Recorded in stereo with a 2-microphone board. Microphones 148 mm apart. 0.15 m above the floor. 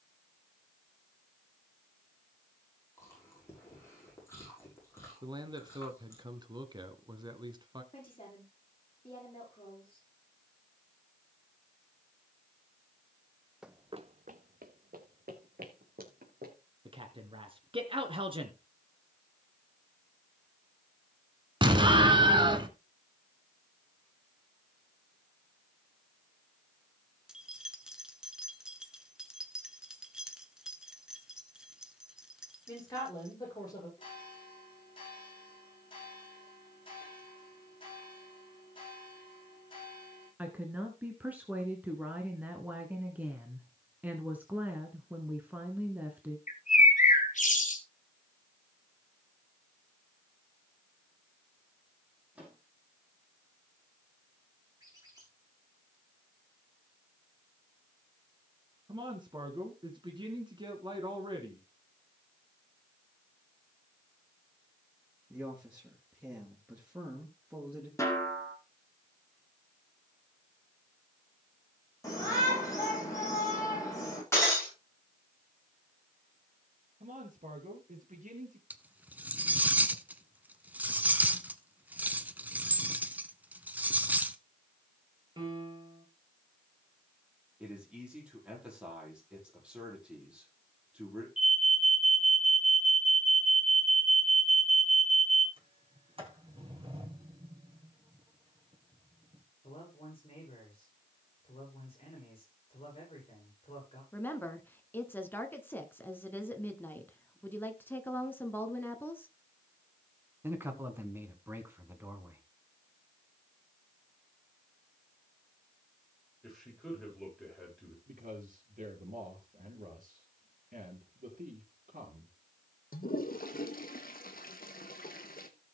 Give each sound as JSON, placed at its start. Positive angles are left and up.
{"t": 3.0, "sound": "chewing", "side_deg": 20, "distance_m": 6.5}
{"t": 5.2, "sound": "a man speaking", "side_deg": -30, "distance_m": 1.2}
{"t": 7.9, "sound": "a woman speaking", "side_deg": 40, "distance_m": 6.5}
{"t": 13.6, "sound": "running footsteps", "side_deg": -5, "distance_m": 0.6}
{"t": 16.9, "sound": "a man speaking", "side_deg": -35, "distance_m": 1.8}
{"t": 21.6, "sound": "an explosion", "side_deg": -35, "distance_m": 1.2}
{"t": 27.3, "sound": "keys jangling", "side_deg": -5, "distance_m": 1.4}
{"t": 32.7, "sound": "a man speaking", "side_deg": 25, "distance_m": 7.5}
{"t": 34.0, "sound": "a bell", "side_deg": 35, "distance_m": 6.5}
{"t": 40.4, "sound": "a woman speaking", "side_deg": -10, "distance_m": 1.6}
{"t": 46.5, "sound": "a bird", "side_deg": 60, "distance_m": 1.6}
{"t": 52.4, "sound": "a microwave", "side_deg": -10, "distance_m": 6.0}
{"t": 54.8, "sound": "a squeak", "side_deg": -25, "distance_m": 5.0}
{"t": 58.9, "sound": "a man speaking", "side_deg": -30, "distance_m": 1.9}
{"t": 65.3, "sound": "a man speaking", "side_deg": -10, "distance_m": 2.5}
{"t": 68.0, "sound": "a snare drum", "side_deg": 20, "distance_m": 2.5}
{"t": 72.0, "sound": "a shout", "side_deg": 20, "distance_m": 9.0}
{"t": 74.3, "sound": "breaking glass", "side_deg": 20, "distance_m": 8.5}
{"t": 77.0, "sound": "a man speaking", "side_deg": -60, "distance_m": 3.0}
{"t": 78.7, "sound": "cutlery clinking", "side_deg": -10, "distance_m": 0.7}
{"t": 85.4, "sound": "a piano", "side_deg": -30, "distance_m": 3.0}
{"t": 87.6, "sound": "a man speaking", "side_deg": -5, "distance_m": 5.5}
{"t": 91.4, "sound": "an alarm", "side_deg": -5, "distance_m": 1.9}
{"t": 95.6, "sound": "a sliding door", "side_deg": -40, "distance_m": 2.5}
{"t": 99.6, "sound": "a man speaking", "side_deg": 40, "distance_m": 8.0}
{"t": 104.1, "sound": "a woman speaking", "side_deg": 15, "distance_m": 1.5}
{"t": 110.4, "sound": "a man speaking", "side_deg": -15, "distance_m": 1.6}
{"t": 116.4, "sound": "a man speaking", "side_deg": 5, "distance_m": 7.5}
{"t": 118.1, "sound": "a man speaking", "side_deg": -65, "distance_m": 4.0}
{"t": 122.9, "sound": "a toilet flushing", "side_deg": 80, "distance_m": 1.4}